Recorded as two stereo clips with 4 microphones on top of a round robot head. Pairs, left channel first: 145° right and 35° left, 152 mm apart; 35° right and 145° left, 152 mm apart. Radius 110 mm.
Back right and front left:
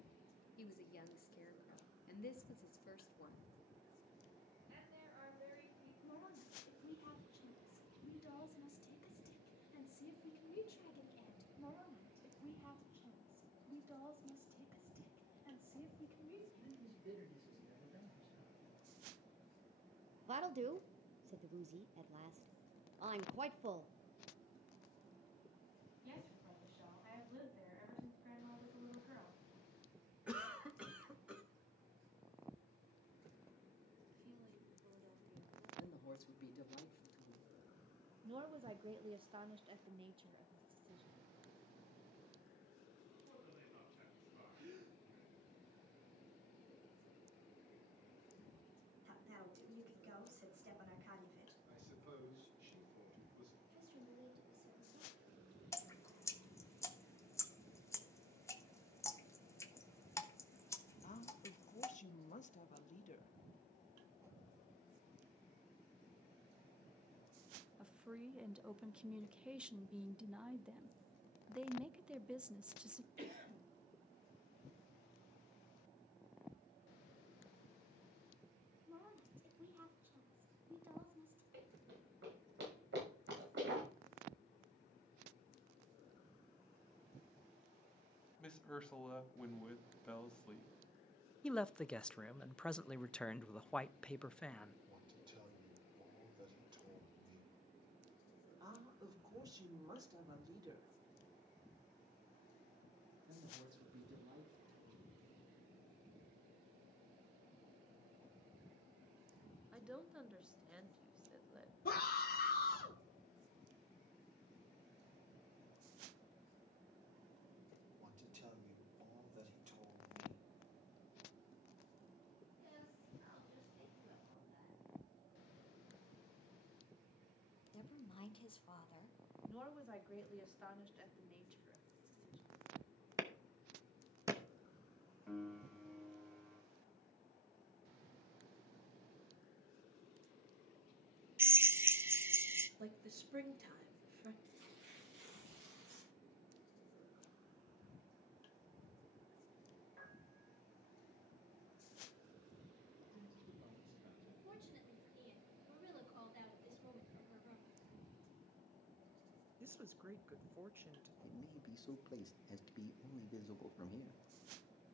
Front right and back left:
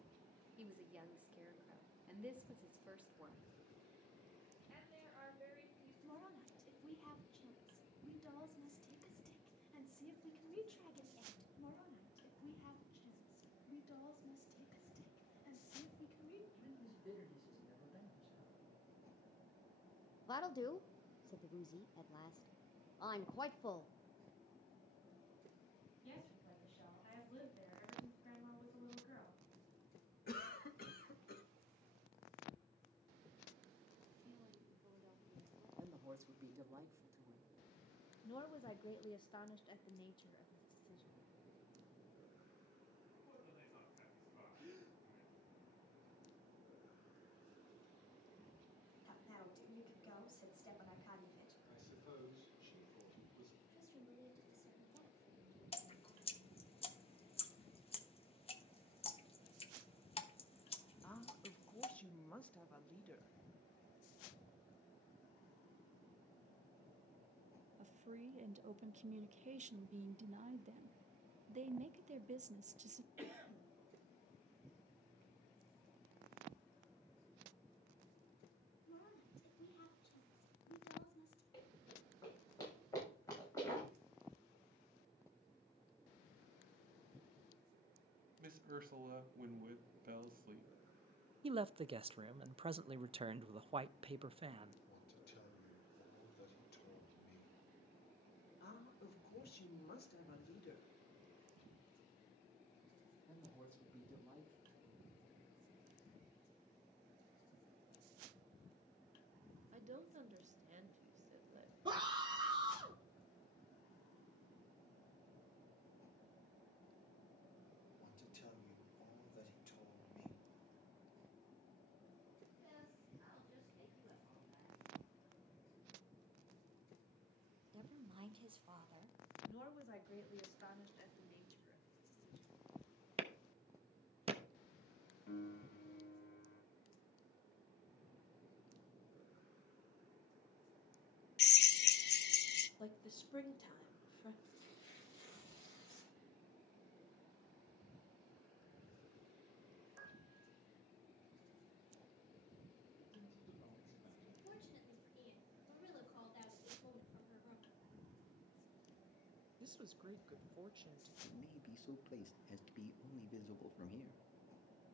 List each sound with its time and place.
0.6 s a woman speaking: 135° right, 1.7 m
4.7 s a woman speaking: 55° left, 3.5 m
6.0 s a woman speaking: 125° right, 1.9 m
11.6 s a woman speaking: 40° right, 4 m
16.5 s a man speaking: 55° left, 8 m
20.3 s a woman speaking: 20° left, 0.5 m
26.0 s a woman speaking: 10° left, 5.5 m
30.3 s a cough: 45° right, 2 m
34.1 s a woman speaking: 70° left, 2.5 m
35.8 s a woman speaking: 145° right, 1.5 m
38.2 s a woman speaking: 5° left, 0.7 m
43.1 s a man speaking: 30° left, 7.5 m
44.5 s a gasp: 40° left, 7 m
49.0 s a woman speaking: 30° left, 7 m
51.7 s a man speaking: 30° left, 6.5 m
53.7 s a woman speaking: 35° left, 3.5 m
55.7 s dripping: 75° right, 1.2 m
61.0 s a woman speaking: 120° right, 1.1 m
67.8 s a woman speaking: 120° left, 0.7 m
73.2 s a cough: 70° left, 5.5 m
78.9 s a woman speaking: 40° right, 3 m
81.5 s running footsteps: 30° left, 7 m; by 83.9 s 40° left, 9 m
88.4 s a man speaking: 135° left, 1.5 m
91.4 s a man speaking: 135° left, 0.5 m
94.9 s a man speaking: 25° right, 3.5 m
98.6 s a woman speaking: 30° right, 3 m
103.3 s a woman speaking: 45° left, 6.5 m
109.7 s a woman speaking: 120° left, 1.1 m
111.8 s a scream: 155° right, 1.5 m
118.0 s a man speaking: 5° right, 4 m
122.5 s a woman speaking: 70° left, 6 m
127.7 s a woman speaking: straight behind, 1.1 m
129.5 s a woman speaking: 45° right, 2 m
133.2 s a clap: 105° left, 1.0 m
135.3 s a piano: 55° right, 1.2 m
141.4 s a drill: 40° right, 0.5 m
142.8 s a woman speaking: 25° left, 1.8 m
144.4 s tearing paper: 30° left, 5.5 m
150.0 s a piano: 65° left, 6 m
153.0 s a man speaking: 15° left, 1.8 m
154.4 s a woman speaking: 15° left, 4 m
159.6 s a woman speaking: 105° left, 0.6 m
161.2 s a man speaking: 75° right, 1.1 m